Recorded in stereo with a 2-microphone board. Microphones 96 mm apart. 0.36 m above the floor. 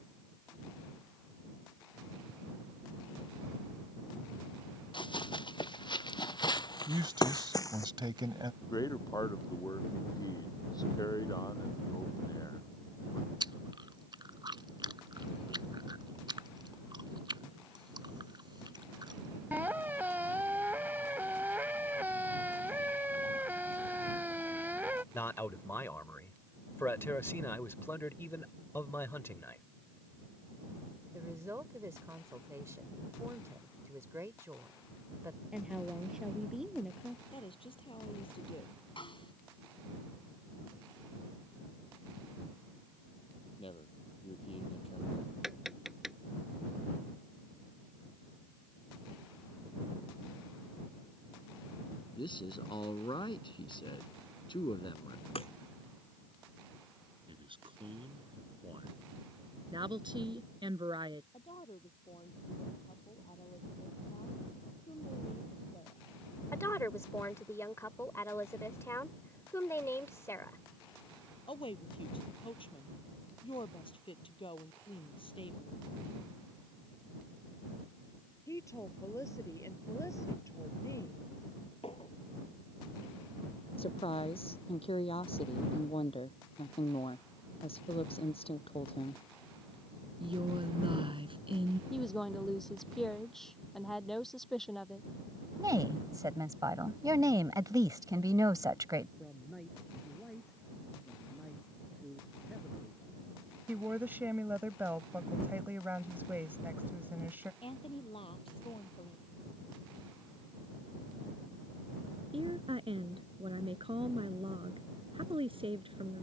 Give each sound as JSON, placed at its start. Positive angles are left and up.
{"t": 4.9, "sound": "running footsteps", "side_deg": 60}
{"t": 6.9, "sound": "a man speaking", "side_deg": -50}
{"t": 8.6, "sound": "a man speaking", "side_deg": 45}
{"t": 13.4, "sound": "chewing", "side_deg": -55}
{"t": 19.5, "sound": "a squeak", "side_deg": -20}
{"t": 25.1, "sound": "a man speaking", "side_deg": 25}
{"t": 31.1, "sound": "a woman speaking", "side_deg": -30}
{"t": 35.5, "sound": "a woman speaking", "side_deg": -5}
{"t": 37.3, "sound": "a woman speaking", "side_deg": 65}
{"t": 39.0, "sound": "a snare drum", "side_deg": 60}
{"t": 43.6, "sound": "a man speaking", "side_deg": 75}
{"t": 45.4, "sound": "tapping", "side_deg": 0}
{"t": 52.1, "sound": "a man speaking", "side_deg": 60}
{"t": 55.4, "sound": "breaking glass", "side_deg": 75}
{"t": 57.3, "sound": "a man speaking", "side_deg": -60}
{"t": 59.7, "sound": "a woman speaking", "side_deg": -55}
{"t": 61.3, "sound": "a woman speaking", "side_deg": 75}
{"t": 66.5, "sound": "a woman speaking", "side_deg": 30}
{"t": 71.5, "sound": "a woman speaking", "side_deg": 65}
{"t": 78.5, "sound": "a woman speaking", "side_deg": 35}
{"t": 81.8, "sound": "a clink", "side_deg": 75}
{"t": 83.8, "sound": "a woman speaking", "side_deg": 75}
{"t": 90.2, "sound": "a woman speaking", "side_deg": -60}
{"t": 91.9, "sound": "a woman speaking", "side_deg": 5}
{"t": 95.6, "sound": "a woman speaking", "side_deg": -40}
{"t": 99.2, "sound": "a man speaking", "side_deg": 0}
{"t": 103.7, "sound": "a woman speaking", "side_deg": -20}
{"t": 107.6, "sound": "a woman speaking", "side_deg": 70}
{"t": 112.3, "sound": "a woman speaking", "side_deg": -65}